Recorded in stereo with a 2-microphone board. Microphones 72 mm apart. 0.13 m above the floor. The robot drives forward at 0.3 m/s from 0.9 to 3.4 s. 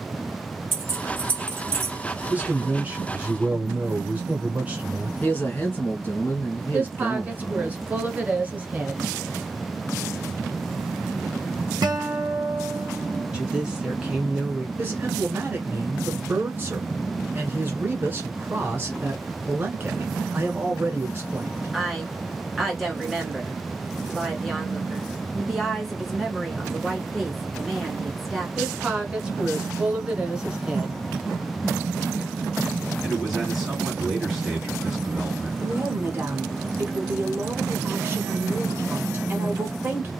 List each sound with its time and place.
0.7 s keys jangling: 30° right (ahead or behind), 1.2 m
2.3 s a man speaking: 20° right (ahead or behind), 1.2 m
5.2 s a man speaking: 25° left (ahead or behind), 1.4 m
6.7 s a woman speaking: 25° right (ahead or behind), 1.2 m
11.8 s a guitar: 75° right (ahead or behind), 1.5 m
13.3 s a woman speaking: 10° right (ahead or behind), 1.3 m
14.8 s a man speaking: 30° right (ahead or behind), 1.2 m
21.7 s a woman speaking: centre (ahead or behind), 1.6 m
28.6 s a woman speaking: 15° right (ahead or behind), 1.2 m
33.0 s a man speaking: 5° right (ahead or behind), 2.0 m
35.6 s a woman speaking: 30° right (ahead or behind), 1.5 m